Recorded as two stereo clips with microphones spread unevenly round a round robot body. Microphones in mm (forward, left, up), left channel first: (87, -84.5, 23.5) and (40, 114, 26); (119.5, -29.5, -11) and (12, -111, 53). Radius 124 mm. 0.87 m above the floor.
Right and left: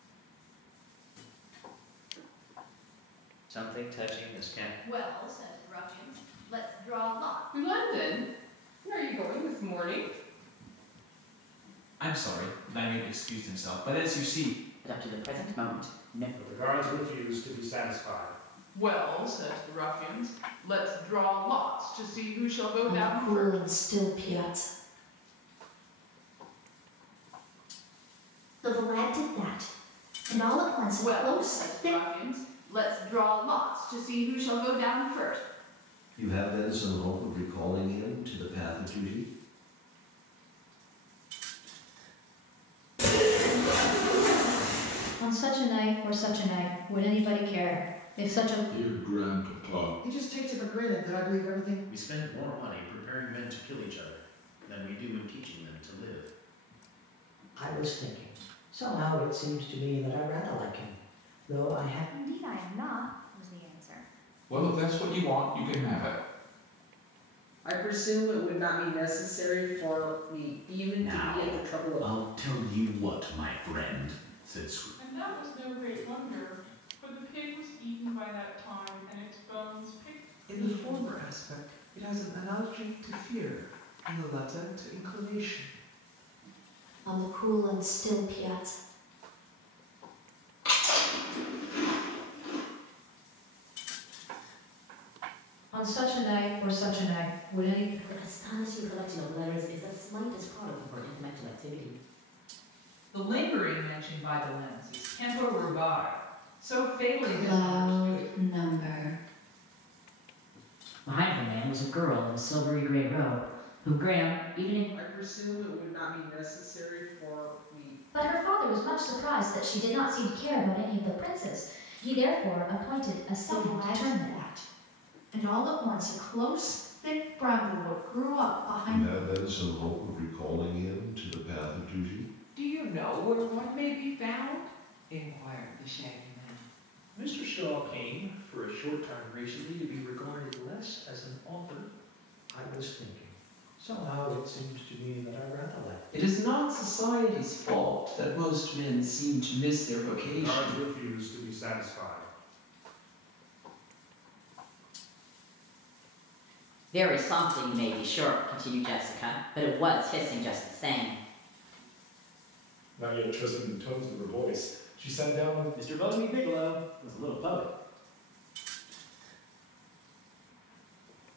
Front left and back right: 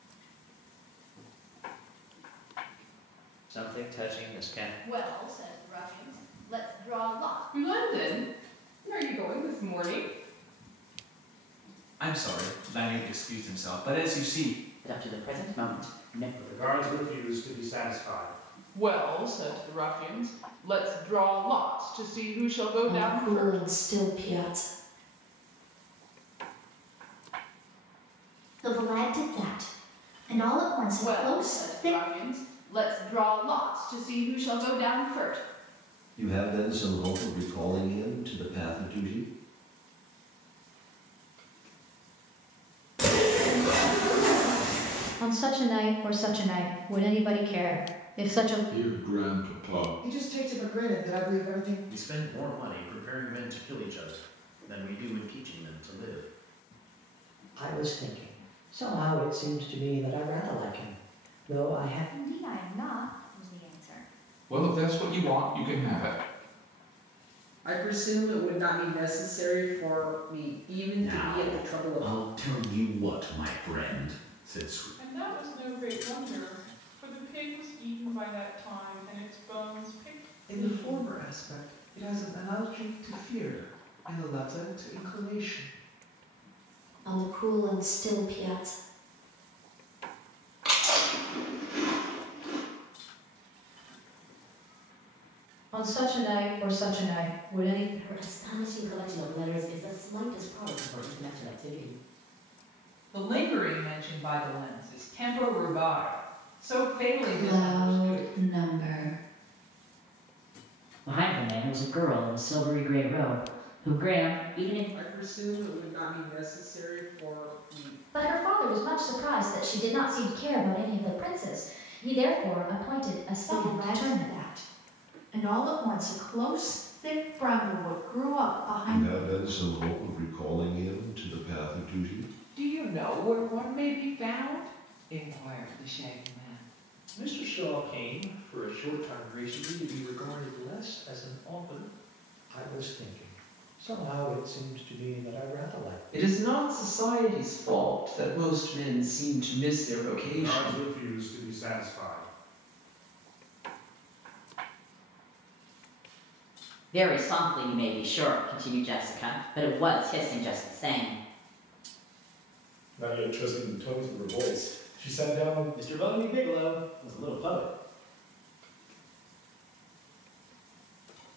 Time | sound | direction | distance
3.5 | a man speaking | 15° left | 0.9 m
4.8 | a woman speaking | 100° right | 0.8 m
7.5 | a woman speaking | 175° right | 0.6 m
12.0 | a man speaking | 55° right | 1.6 m
14.8 | a man speaking | 5° left | 1.0 m
16.4 | a man speaking | 145° left | 0.8 m
18.8 | a woman speaking | 80° right | 0.7 m
22.9 | a woman speaking | 85° right | 1.3 m
28.6 | a woman speaking | 55° right | 1.8 m
31.0 | a woman speaking | 5° left | 1.2 m
36.2 | a man speaking | 45° right | 1.6 m
43.0 | a zipper | 110° right | 0.6 m
45.2 | a woman speaking | 45° right | 0.7 m
48.7 | a man speaking | 120° right | 0.6 m
50.0 | a man speaking | 105° right | 1.3 m
51.9 | a man speaking | 50° right | 0.9 m
57.6 | a man speaking | 80° right | 1.5 m
62.1 | a woman speaking | 30° left | 0.5 m
64.5 | a woman speaking | 35° right | 1.1 m
67.7 | a woman speaking | 125° right | 0.6 m
71.0 | a man speaking | 175° right | 0.6 m
75.0 | a woman speaking | 65° right | 1.6 m
80.5 | a woman speaking | 70° left | 0.8 m
87.0 | a woman speaking | 70° right | 1.5 m
90.7 | chewing | 55° right | 1.2 m
95.7 | a woman speaking | 65° right | 1.8 m
97.9 | a woman speaking | 170° left | 0.6 m
103.1 | a woman speaking | 60° right | 1.9 m
107.2 | a woman speaking | 150° right | 0.6 m
111.1 | a man speaking | 80° right | 1.7 m
114.9 | a woman speaking | 85° right | 0.7 m
118.1 | a woman speaking | 60° right | 1.6 m
123.5 | a woman speaking | 25° right | 1.5 m
128.9 | a man speaking | 35° right | 1.4 m
132.6 | a woman speaking | 70° right | 1.1 m
137.2 | a man speaking | 10° right | 1.3 m
142.5 | a man speaking | 100° right | 0.7 m
146.1 | a woman speaking | 115° right | 1.2 m
150.2 | a man speaking | 10° left | 0.7 m
156.9 | a woman speaking | 5° left | 0.6 m
163.0 | a man speaking | 10° right | 1.5 m
165.8 | a man speaking | straight ahead | 1.2 m